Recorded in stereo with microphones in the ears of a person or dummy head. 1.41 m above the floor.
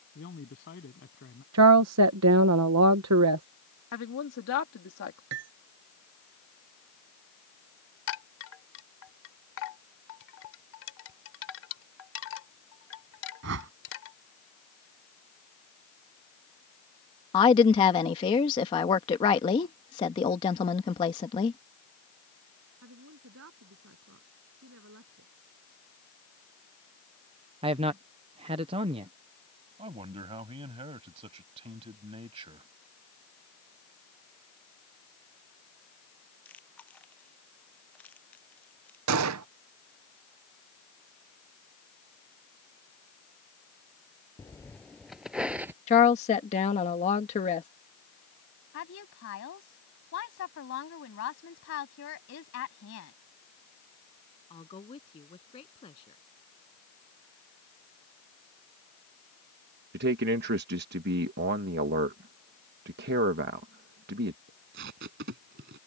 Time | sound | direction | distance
0.1 | a man speaking | 50° left (ahead or behind) | ?
1.5 | a woman speaking | 80° right | ?
3.9 | a woman speaking | 75° left (ahead or behind) | ?
5.3 | cutlery clinking | 65° right (ahead or behind) | ?
8.1 | a chime | 90° left | ?
13.4 | a whoosh | 65° right (ahead or behind) | ?
17.3 | a woman speaking | 25° left (ahead or behind) | ?
22.8 | a woman speaking | 70° right (ahead or behind) | ?
27.6 | a man speaking | 25° right (ahead or behind) | ?
29.8 | a man speaking | 25° right (ahead or behind) | ?
36.5 | chewing | 5° left (ahead or behind) | ?
39.1 | a gunshot | 85° right | ?
44.4 | footsteps | 20° left (ahead or behind) | ?
45.9 | a woman speaking | 30° left (ahead or behind) | ?
48.7 | a woman speaking | 65° left (ahead or behind) | ?
54.5 | a woman speaking | 25° left (ahead or behind) | ?
59.9 | a man speaking | 50° right (ahead or behind) | ?
64.5 | tape being pulled | 50° right (ahead or behind) | ?